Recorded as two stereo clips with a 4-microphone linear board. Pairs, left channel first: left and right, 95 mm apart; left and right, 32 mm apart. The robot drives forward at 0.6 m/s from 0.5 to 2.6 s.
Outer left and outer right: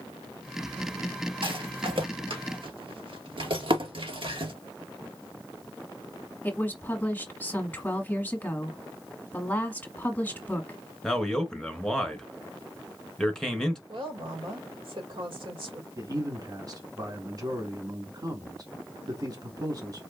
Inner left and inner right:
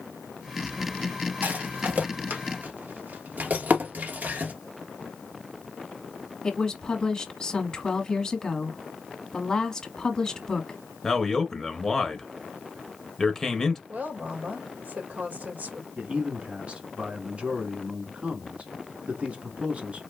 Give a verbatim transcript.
It was published some twelve years ago, the last published book. Now we opened them wide. There came into... Well, Mama, said Constance. It even passed by a majority among the Commons that these proposals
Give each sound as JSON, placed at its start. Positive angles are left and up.
{"t": 1.4, "sound": "a rattle", "side_deg": -60, "distance_m": 1.8}
{"t": 6.4, "sound": "a woman speaking", "side_deg": 20, "distance_m": 1.3}
{"t": 11.0, "sound": "a man speaking", "side_deg": 5, "distance_m": 1.3}
{"t": 13.9, "sound": "a woman speaking", "side_deg": -70, "distance_m": 3.5}
{"t": 16.0, "sound": "a man speaking", "side_deg": -40, "distance_m": 1.5}